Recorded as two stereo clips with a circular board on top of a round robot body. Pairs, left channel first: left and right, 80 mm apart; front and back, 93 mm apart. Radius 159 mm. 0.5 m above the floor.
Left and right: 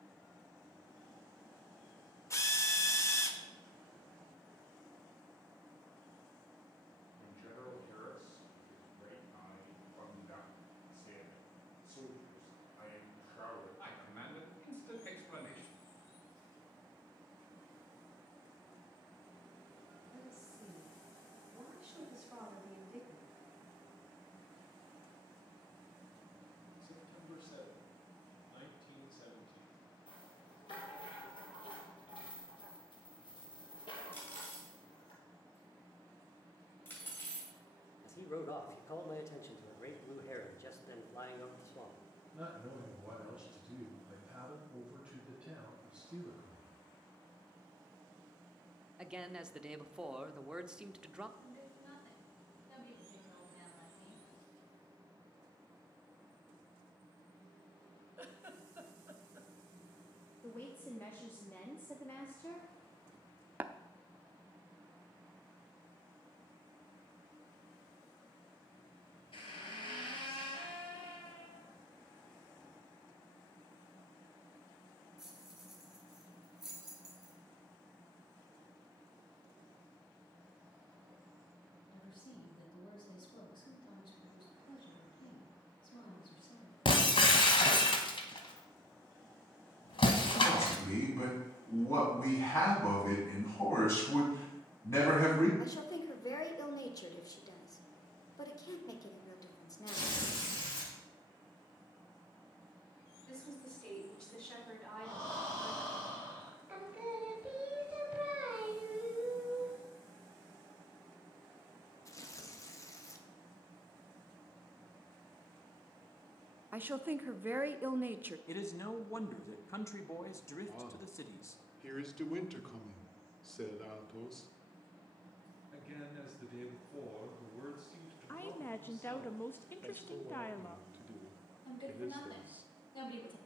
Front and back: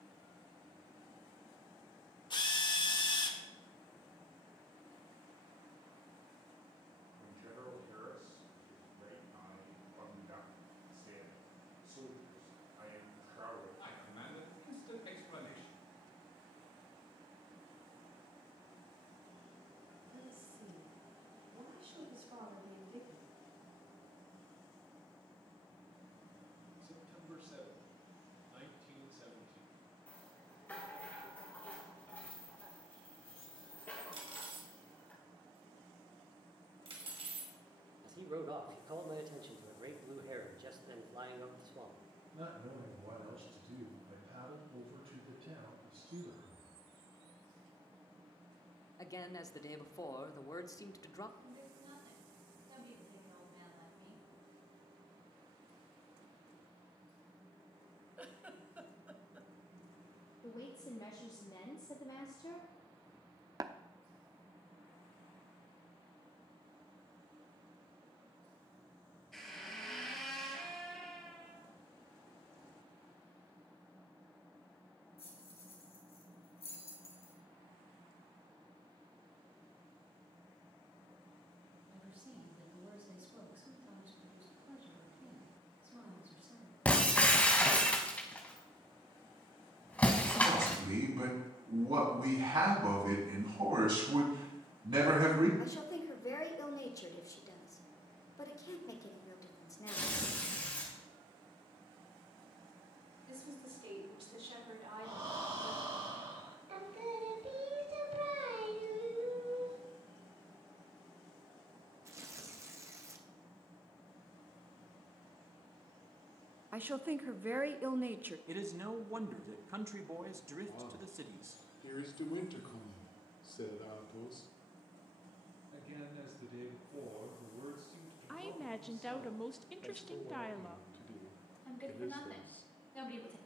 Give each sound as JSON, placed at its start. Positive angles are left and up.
{"t": 2.3, "sound": "a drill", "azimuth_deg": 35, "distance_m": 1.1}
{"t": 7.2, "sound": "a man speaking", "azimuth_deg": 150, "distance_m": 4.5}
{"t": 13.8, "sound": "a man speaking", "azimuth_deg": 25, "distance_m": 4.5}
{"t": 20.1, "sound": "a woman speaking", "azimuth_deg": -170, "distance_m": 3.5}
{"t": 26.8, "sound": "a man speaking", "azimuth_deg": 110, "distance_m": 4.0}
{"t": 30.1, "sound": "a rattle", "azimuth_deg": 75, "distance_m": 2.5}
{"t": 34.1, "sound": "cutlery clinking", "azimuth_deg": 155, "distance_m": 2.0}
{"t": 38.0, "sound": "a man speaking", "azimuth_deg": 145, "distance_m": 1.5}
{"t": 42.3, "sound": "a man speaking", "azimuth_deg": -170, "distance_m": 5.5}
{"t": 49.0, "sound": "a man speaking", "azimuth_deg": -15, "distance_m": 0.9}
{"t": 51.4, "sound": "a woman speaking", "azimuth_deg": 160, "distance_m": 6.0}
{"t": 58.2, "sound": "a giggle", "azimuth_deg": -125, "distance_m": 1.4}
{"t": 60.4, "sound": "a woman speaking", "azimuth_deg": 30, "distance_m": 1.4}
{"t": 63.6, "sound": "tapping", "azimuth_deg": -150, "distance_m": 0.7}
{"t": 69.3, "sound": "a squeak", "azimuth_deg": 90, "distance_m": 1.6}
{"t": 75.2, "sound": "keys jangling", "azimuth_deg": 0, "distance_m": 4.0}
{"t": 81.9, "sound": "a woman speaking", "azimuth_deg": 110, "distance_m": 4.0}
{"t": 86.8, "sound": "breaking glass", "azimuth_deg": 75, "distance_m": 1.0}
{"t": 90.4, "sound": "a man speaking", "azimuth_deg": 150, "distance_m": 4.5}
{"t": 95.6, "sound": "a woman speaking", "azimuth_deg": 50, "distance_m": 1.7}
{"t": 99.9, "sound": "tearing paper", "azimuth_deg": 70, "distance_m": 5.0}
{"t": 103.2, "sound": "a woman speaking", "azimuth_deg": 170, "distance_m": 4.0}
{"t": 105.0, "sound": "breathing", "azimuth_deg": 170, "distance_m": 6.0}
{"t": 106.7, "sound": "singing", "azimuth_deg": -165, "distance_m": 1.0}
{"t": 112.0, "sound": "tearing paper", "azimuth_deg": 130, "distance_m": 1.2}
{"t": 116.7, "sound": "a woman speaking", "azimuth_deg": -130, "distance_m": 0.7}
{"t": 118.5, "sound": "a man speaking", "azimuth_deg": 130, "distance_m": 1.0}
{"t": 120.7, "sound": "a man speaking", "azimuth_deg": 5, "distance_m": 1.5}
{"t": 125.7, "sound": "a man speaking", "azimuth_deg": -170, "distance_m": 4.5}
{"t": 128.3, "sound": "a woman speaking", "azimuth_deg": 80, "distance_m": 0.7}
{"t": 129.8, "sound": "a man speaking", "azimuth_deg": -50, "distance_m": 1.2}
{"t": 131.7, "sound": "a woman speaking", "azimuth_deg": 75, "distance_m": 3.5}